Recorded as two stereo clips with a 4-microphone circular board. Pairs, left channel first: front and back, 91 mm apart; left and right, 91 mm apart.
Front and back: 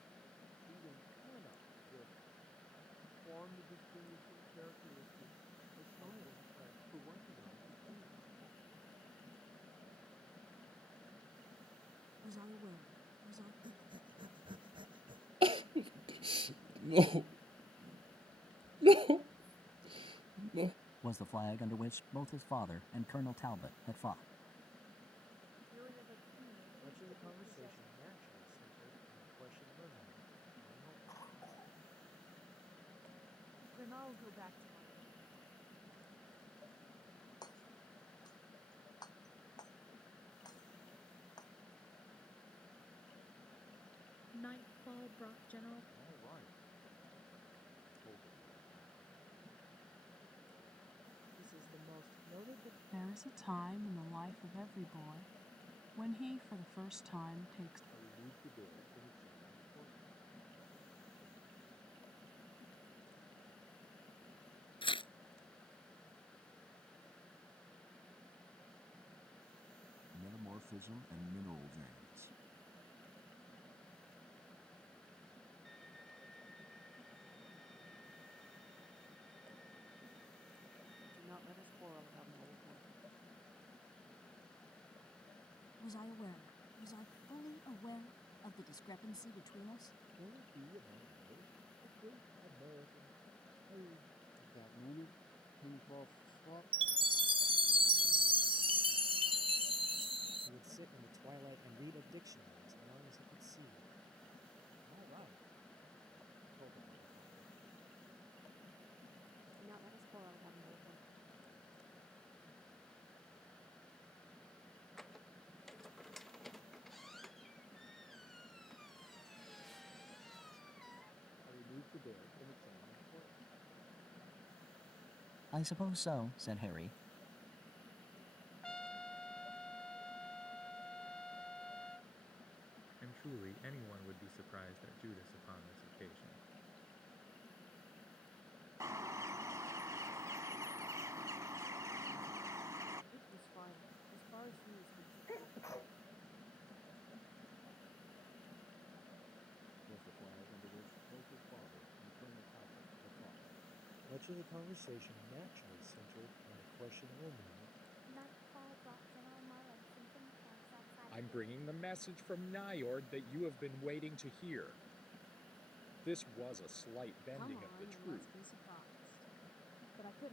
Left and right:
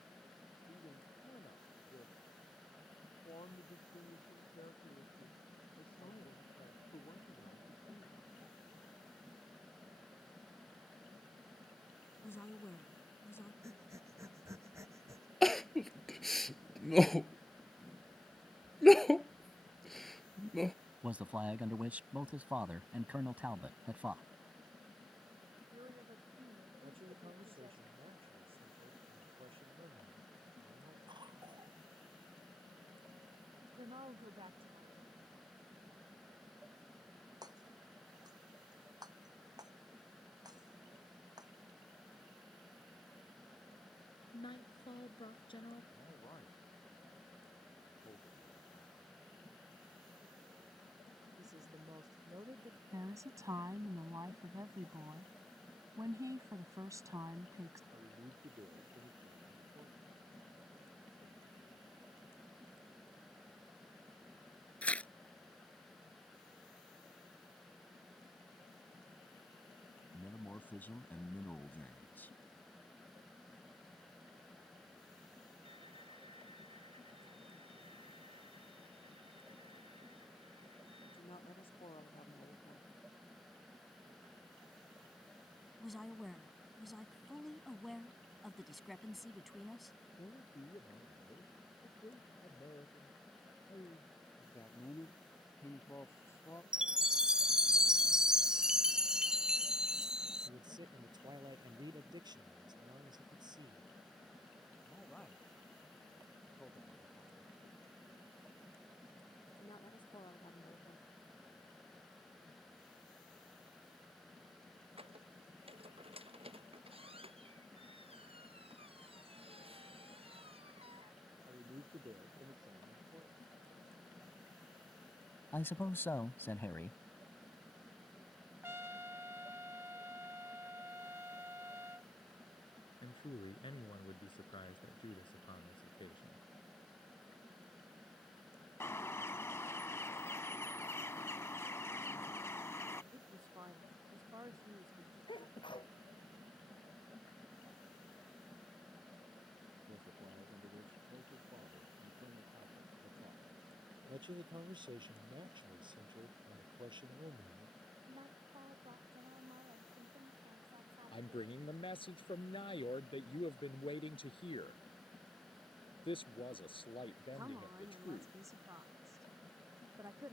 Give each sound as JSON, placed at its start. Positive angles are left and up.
{"t": 0.7, "sound": "a man speaking", "azimuth_deg": 50}
{"t": 5.8, "sound": "a man speaking", "azimuth_deg": 110}
{"t": 12.2, "sound": "a woman speaking", "azimuth_deg": 150}
{"t": 13.6, "sound": "breathing", "azimuth_deg": -150}
{"t": 15.4, "sound": "crying", "azimuth_deg": 175}
{"t": 21.0, "sound": "a man speaking", "azimuth_deg": -30}
{"t": 25.4, "sound": "a woman speaking", "azimuth_deg": -120}
{"t": 26.8, "sound": "a man speaking", "azimuth_deg": -100}
{"t": 31.1, "sound": "a cough", "azimuth_deg": -55}
{"t": 33.8, "sound": "a woman speaking", "azimuth_deg": -110}
{"t": 37.4, "sound": "hammering", "azimuth_deg": -45}
{"t": 44.3, "sound": "a woman speaking", "azimuth_deg": 75}
{"t": 45.9, "sound": "a man speaking", "azimuth_deg": 55}
{"t": 51.4, "sound": "a woman speaking", "azimuth_deg": -140}
{"t": 52.9, "sound": "a woman speaking", "azimuth_deg": -100}
{"t": 57.9, "sound": "a man speaking", "azimuth_deg": -55}
{"t": 64.8, "sound": "tearing paper", "azimuth_deg": 15}
{"t": 70.1, "sound": "a man speaking", "azimuth_deg": 145}
{"t": 75.7, "sound": "a violin", "azimuth_deg": -90}
{"t": 81.0, "sound": "a woman speaking", "azimuth_deg": 110}
{"t": 85.8, "sound": "a woman speaking", "azimuth_deg": 0}
{"t": 90.2, "sound": "a man speaking", "azimuth_deg": 140}
{"t": 94.4, "sound": "a man speaking", "azimuth_deg": 30}
{"t": 96.7, "sound": "a chime", "azimuth_deg": -170}
{"t": 100.5, "sound": "a man speaking", "azimuth_deg": -130}
{"t": 104.8, "sound": "a man speaking", "azimuth_deg": 170}
{"t": 109.5, "sound": "a woman speaking", "azimuth_deg": 125}
{"t": 115.0, "sound": "a squeak", "azimuth_deg": -85}
{"t": 121.5, "sound": "a man speaking", "azimuth_deg": -45}
{"t": 125.5, "sound": "a man speaking", "azimuth_deg": 100}
{"t": 128.6, "sound": "a trumpet", "azimuth_deg": -70}
{"t": 133.0, "sound": "a man speaking", "azimuth_deg": 80}
{"t": 138.8, "sound": "a bird", "azimuth_deg": 140}
{"t": 143.1, "sound": "a woman speaking", "azimuth_deg": -35}
{"t": 145.3, "sound": "a sneeze", "azimuth_deg": 60}
{"t": 149.9, "sound": "a man speaking", "azimuth_deg": -60}
{"t": 154.1, "sound": "a man speaking", "azimuth_deg": -120}
{"t": 158.1, "sound": "a woman speaking", "azimuth_deg": -110}
{"t": 161.1, "sound": "a man speaking", "azimuth_deg": 85}
{"t": 167.3, "sound": "a woman speaking", "azimuth_deg": -35}